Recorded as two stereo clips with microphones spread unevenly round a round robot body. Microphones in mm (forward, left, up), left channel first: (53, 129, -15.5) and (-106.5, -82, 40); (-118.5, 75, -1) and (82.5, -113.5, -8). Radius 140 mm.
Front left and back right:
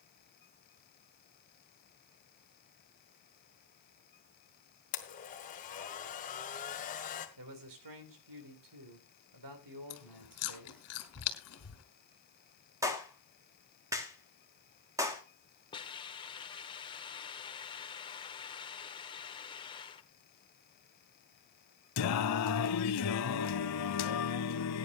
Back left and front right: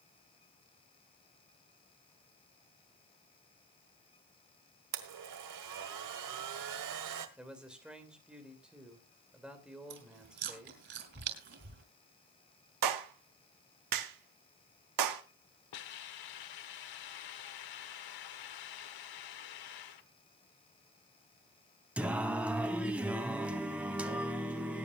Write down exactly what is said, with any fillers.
There was a strange beauty, too, about the old man's face.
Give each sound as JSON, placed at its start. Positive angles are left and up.
{"t": 4.9, "sound": "a blender", "azimuth_deg": -15, "distance_m": 1.6}
{"t": 7.4, "sound": "a man speaking", "azimuth_deg": -130, "distance_m": 3.0}
{"t": 9.9, "sound": "chewing", "azimuth_deg": 10, "distance_m": 2.5}
{"t": 12.8, "sound": "a clap", "azimuth_deg": -45, "distance_m": 1.4}
{"t": 15.7, "sound": "a hiss", "azimuth_deg": 125, "distance_m": 1.4}
{"t": 22.0, "sound": "singing", "azimuth_deg": 40, "distance_m": 0.9}